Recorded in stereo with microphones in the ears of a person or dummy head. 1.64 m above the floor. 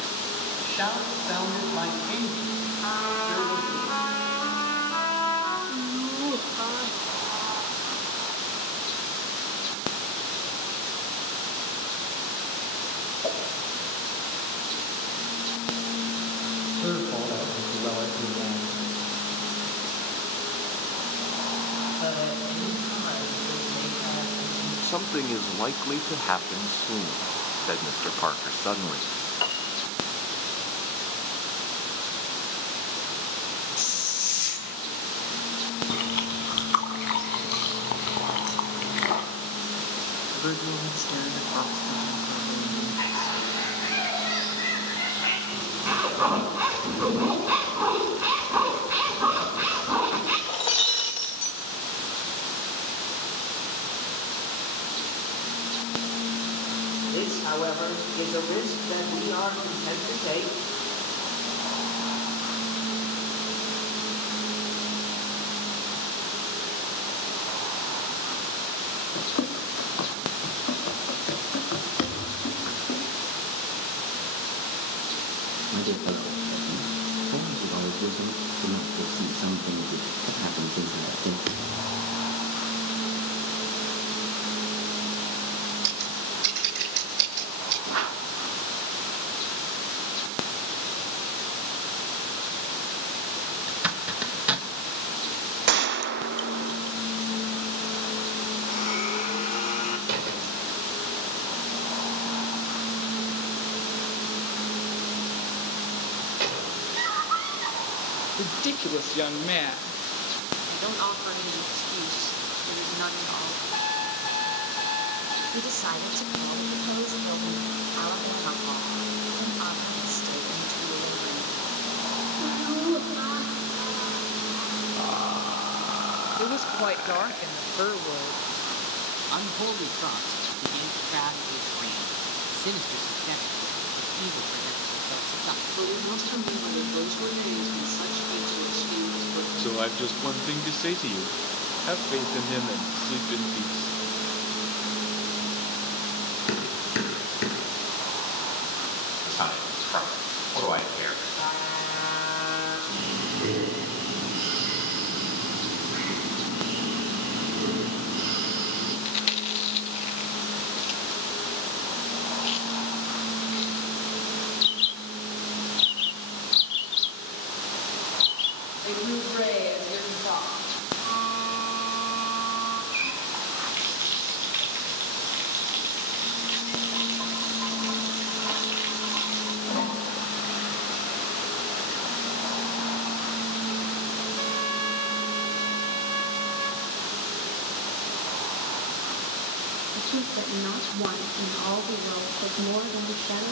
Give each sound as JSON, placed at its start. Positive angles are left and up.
{"t": 0.6, "sound": "a woman speaking", "side_deg": 10, "distance_m": 9.0}
{"t": 2.8, "sound": "a trumpet", "side_deg": 20, "distance_m": 9.5}
{"t": 5.7, "sound": "laughter", "side_deg": -25, "distance_m": 2.0}
{"t": 13.2, "sound": "a pop", "side_deg": 25, "distance_m": 7.0}
{"t": 16.7, "sound": "a man speaking", "side_deg": 10, "distance_m": 8.0}
{"t": 22.0, "sound": "a woman speaking", "side_deg": 35, "distance_m": 9.0}
{"t": 24.8, "sound": "a man speaking", "side_deg": 15, "distance_m": 1.4}
{"t": 29.4, "sound": "a piano", "side_deg": 20, "distance_m": 1.3}
{"t": 33.8, "sound": "a hiss", "side_deg": 50, "distance_m": 1.2}
{"t": 35.9, "sound": "chewing", "side_deg": 50, "distance_m": 2.5}
{"t": 40.3, "sound": "a woman speaking", "side_deg": 80, "distance_m": 3.0}
{"t": 43.0, "sound": "a bird", "side_deg": 25, "distance_m": 8.5}
{"t": 45.5, "sound": "a zipper", "side_deg": -10, "distance_m": 10.0}
{"t": 50.5, "sound": "breaking glass", "side_deg": 30, "distance_m": 1.2}
{"t": 57.1, "sound": "a man speaking", "side_deg": 30, "distance_m": 7.0}
{"t": 69.2, "sound": "running footsteps", "side_deg": 65, "distance_m": 3.5}
{"t": 72.0, "sound": "a thud", "side_deg": 35, "distance_m": 1.5}
{"t": 75.7, "sound": "a man speaking", "side_deg": -70, "distance_m": 2.0}
{"t": 81.5, "sound": "a thud", "side_deg": -50, "distance_m": 1.6}
{"t": 85.8, "sound": "scissors", "side_deg": -55, "distance_m": 2.5}
{"t": 87.9, "sound": "a whoosh", "side_deg": -75, "distance_m": 0.8}
{"t": 93.7, "sound": "a zipper", "side_deg": -10, "distance_m": 2.5}
{"t": 95.7, "sound": "a gunshot", "side_deg": -55, "distance_m": 0.8}
{"t": 98.7, "sound": "a blender", "side_deg": 45, "distance_m": 2.0}
{"t": 100.1, "sound": "a door slam", "side_deg": -55, "distance_m": 5.0}
{"t": 106.9, "sound": "a scream", "side_deg": -75, "distance_m": 3.5}
{"t": 108.4, "sound": "a woman speaking", "side_deg": 40, "distance_m": 1.4}
{"t": 110.7, "sound": "a woman speaking", "side_deg": -80, "distance_m": 3.0}
{"t": 113.7, "sound": "an alarm clock", "side_deg": 35, "distance_m": 7.0}
{"t": 115.5, "sound": "a woman speaking", "side_deg": -65, "distance_m": 2.5}
{"t": 122.4, "sound": "laughter", "side_deg": -20, "distance_m": 6.0}
{"t": 125.0, "sound": "a rattle", "side_deg": 55, "distance_m": 7.5}
{"t": 126.4, "sound": "a woman speaking", "side_deg": 55, "distance_m": 0.8}
{"t": 129.3, "sound": "a man speaking", "side_deg": -60, "distance_m": 1.0}
{"t": 135.8, "sound": "a woman speaking", "side_deg": -85, "distance_m": 4.5}
{"t": 139.6, "sound": "a man speaking", "side_deg": 5, "distance_m": 1.8}
{"t": 146.5, "sound": "hammering", "side_deg": 75, "distance_m": 8.5}
{"t": 149.2, "sound": "a man speaking", "side_deg": 25, "distance_m": 9.0}
{"t": 151.4, "sound": "a trumpet", "side_deg": 45, "distance_m": 6.5}
{"t": 152.9, "sound": "breathing", "side_deg": -50, "distance_m": 4.0}
{"t": 159.1, "sound": "chewing", "side_deg": 35, "distance_m": 1.7}
{"t": 164.6, "sound": "a bird", "side_deg": 60, "distance_m": 1.3}
{"t": 168.8, "sound": "a woman speaking", "side_deg": 70, "distance_m": 8.5}
{"t": 171.0, "sound": "a violin", "side_deg": -55, "distance_m": 5.0}
{"t": 172.9, "sound": "a running tap", "side_deg": -10, "distance_m": 1.5}
{"t": 179.6, "sound": "a toilet flushing", "side_deg": 55, "distance_m": 6.5}
{"t": 184.4, "sound": "a trumpet", "side_deg": -25, "distance_m": 3.0}
{"t": 189.9, "sound": "a woman speaking", "side_deg": -90, "distance_m": 2.5}